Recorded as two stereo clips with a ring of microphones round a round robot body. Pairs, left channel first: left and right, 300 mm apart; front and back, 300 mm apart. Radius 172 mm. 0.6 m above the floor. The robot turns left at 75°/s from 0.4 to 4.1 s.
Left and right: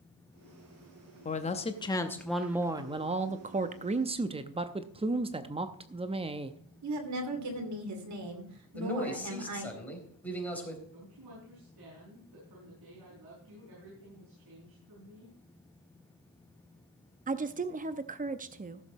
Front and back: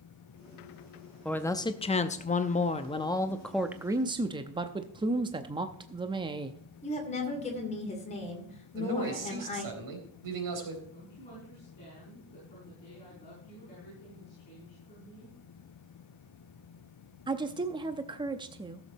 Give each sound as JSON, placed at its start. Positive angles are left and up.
{"t": 1.2, "sound": "a man speaking", "azimuth_deg": 85, "distance_m": 0.7}
{"t": 6.8, "sound": "a woman speaking", "azimuth_deg": -70, "distance_m": 2.5}
{"t": 8.8, "sound": "a man speaking", "azimuth_deg": 175, "distance_m": 4.0}
{"t": 10.9, "sound": "a woman speaking", "azimuth_deg": -70, "distance_m": 5.5}
{"t": 17.3, "sound": "a woman speaking", "azimuth_deg": -120, "distance_m": 0.6}